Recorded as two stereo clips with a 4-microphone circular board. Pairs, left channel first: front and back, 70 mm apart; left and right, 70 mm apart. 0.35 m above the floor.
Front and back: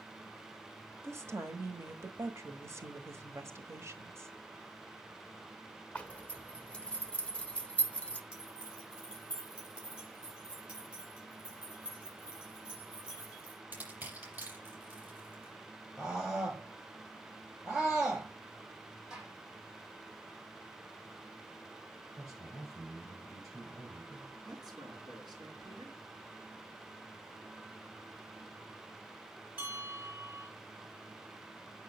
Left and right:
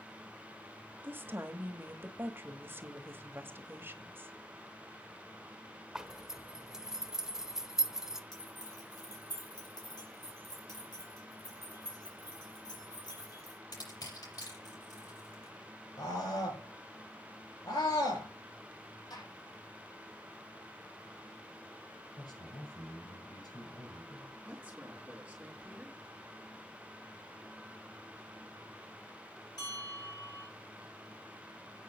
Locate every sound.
1.0 s a woman speaking: 140° right, 1.3 m
6.0 s a zipper: 20° right, 0.9 m
8.3 s keys jangling: 105° left, 5.5 m
13.7 s crushing: 115° left, 6.5 m
16.0 s a scream: 100° left, 7 m
19.1 s a gunshot: 100° left, 6.5 m
22.1 s a man speaking: 95° left, 6 m
24.4 s a man speaking: 165° right, 4 m
29.6 s a bell: 110° left, 7 m